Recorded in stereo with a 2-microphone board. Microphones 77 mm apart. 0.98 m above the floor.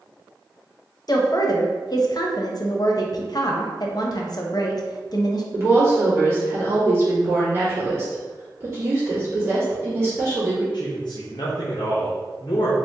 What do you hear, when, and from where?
1.1 s a woman speaking: 55° left (ahead or behind), 0.7 m
5.5 s a woman speaking: 35° right (ahead or behind), 1.9 m
10.7 s a man speaking: 70° left (ahead or behind), 0.7 m